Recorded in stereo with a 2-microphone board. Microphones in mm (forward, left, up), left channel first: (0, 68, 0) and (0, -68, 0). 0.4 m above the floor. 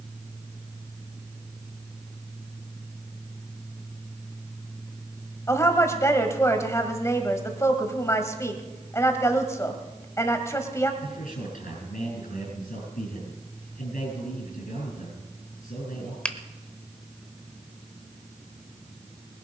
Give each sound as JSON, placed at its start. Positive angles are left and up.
{"t": 5.5, "sound": "a woman speaking", "side_deg": 20, "distance_m": 1.8}
{"t": 11.0, "sound": "a man speaking", "side_deg": 75, "distance_m": 7.5}
{"t": 16.2, "sound": "a finger snap", "side_deg": 10, "distance_m": 0.9}